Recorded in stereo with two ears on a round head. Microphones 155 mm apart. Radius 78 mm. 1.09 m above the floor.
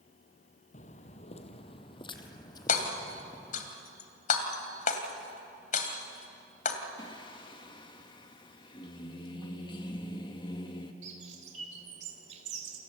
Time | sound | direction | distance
0.7 | footsteps | 50° left (ahead or behind) | 1.8 m
2.7 | hammering | 55° left (ahead or behind) | 2.5 m
7.0 | singing | 30° left (ahead or behind) | 1.9 m
11.0 | a bird | 45° right (ahead or behind) | 3 m